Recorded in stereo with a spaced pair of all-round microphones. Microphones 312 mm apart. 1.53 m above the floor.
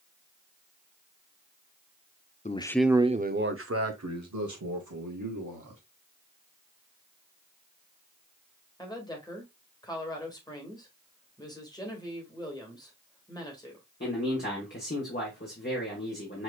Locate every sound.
2.5 s a man speaking: 25° left (ahead or behind), 0.5 m; by 5.8 s 75° right (ahead or behind), 1.8 m
8.8 s a woman speaking: 10° left (ahead or behind), 1.8 m
14.0 s a man speaking: 30° left (ahead or behind), 1.5 m